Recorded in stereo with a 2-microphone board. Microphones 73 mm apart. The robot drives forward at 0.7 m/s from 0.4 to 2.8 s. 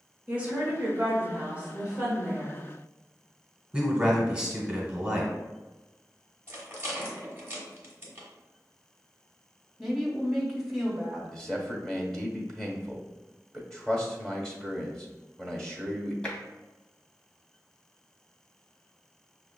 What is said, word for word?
He has heard of your garden house and the fun there. We would rather be stupid and polite. Maybe it will make you feel bad. This effort may indeed be painful, but trust my experience when I assure you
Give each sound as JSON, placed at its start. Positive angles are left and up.
{"t": 0.3, "sound": "a woman speaking", "side_deg": -20, "distance_m": 1.1}
{"t": 3.7, "sound": "a man speaking", "side_deg": -15, "distance_m": 1.0}
{"t": 6.5, "sound": "a rattle", "side_deg": -30, "distance_m": 1.2}
{"t": 9.8, "sound": "a woman speaking", "side_deg": -10, "distance_m": 1.3}
{"t": 11.3, "sound": "a man speaking", "side_deg": 0, "distance_m": 1.0}
{"t": 16.2, "sound": "tapping", "side_deg": 15, "distance_m": 0.6}